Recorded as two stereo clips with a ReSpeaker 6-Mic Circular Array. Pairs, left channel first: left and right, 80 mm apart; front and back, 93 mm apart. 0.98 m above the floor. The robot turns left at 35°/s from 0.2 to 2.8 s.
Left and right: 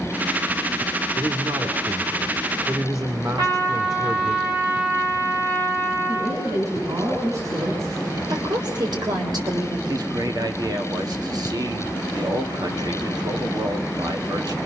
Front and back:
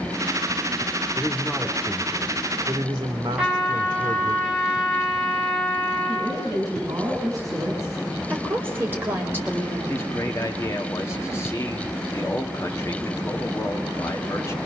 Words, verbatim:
It is not a primitive, but it is a masculine hieroglyphic. The Earth into all its joys. Of course they declined to believe. His great idea was to see the old countries control the world by virtue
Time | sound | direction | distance
1.1 | a man speaking | 80° right | 2.0 m
3.4 | a trumpet | 100° right | 7 m
6.1 | a woman speaking | 130° right | 7 m
8.3 | a woman speaking | 115° right | 3.5 m
9.9 | a man speaking | 60° right | 1.5 m